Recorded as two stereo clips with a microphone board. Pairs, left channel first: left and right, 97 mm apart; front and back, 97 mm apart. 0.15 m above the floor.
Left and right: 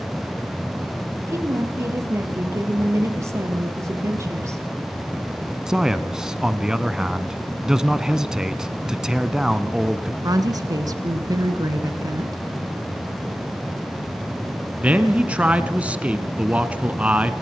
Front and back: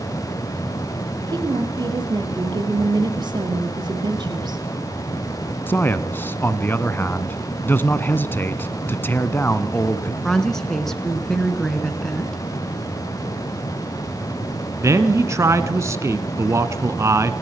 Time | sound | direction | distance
1.3 | a woman speaking | 145° right | 4 m
5.7 | a man speaking | 15° right | 1.1 m
10.2 | a woman speaking | 85° right | 2 m
14.8 | a man speaking | 155° right | 1.5 m